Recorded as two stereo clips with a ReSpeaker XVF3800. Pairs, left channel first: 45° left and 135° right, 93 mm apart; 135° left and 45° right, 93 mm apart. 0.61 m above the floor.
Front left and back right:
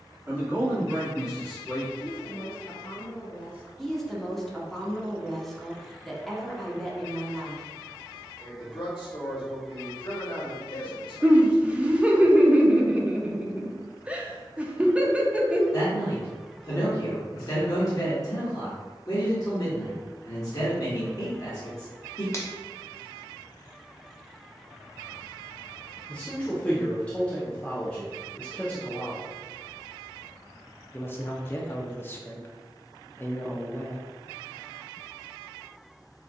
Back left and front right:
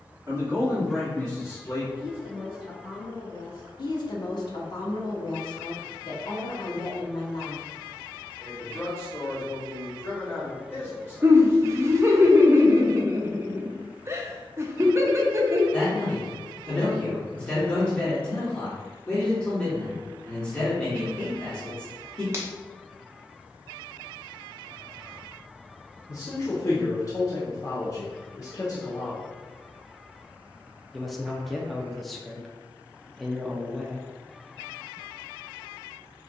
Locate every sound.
0.3 s a man speaking: 80° right, 1.6 m; by 1.9 s 135° left, 1.8 m
1.9 s a woman speaking: 95° left, 1.5 m
3.8 s a woman speaking: 135° left, 1.0 m
8.4 s a man speaking: 75° left, 1.9 m
11.2 s laughter: 70° right, 0.6 m
15.7 s a man speaking: 65° left, 1.4 m
22.3 s a finger snap: 5° left, 0.7 m
26.1 s a man speaking: 115° left, 0.8 m
30.9 s a man speaking: 50° left, 0.6 m